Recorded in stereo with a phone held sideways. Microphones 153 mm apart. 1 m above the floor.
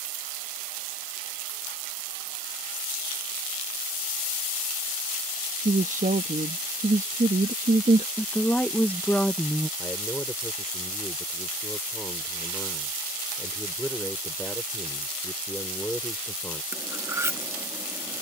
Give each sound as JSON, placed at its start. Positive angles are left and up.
{"t": 5.6, "sound": "a woman speaking", "side_deg": -55}
{"t": 8.2, "sound": "a woman speaking", "side_deg": 10}
{"t": 9.8, "sound": "a man speaking", "side_deg": 10}
{"t": 16.7, "sound": "cutlery clinking", "side_deg": -15}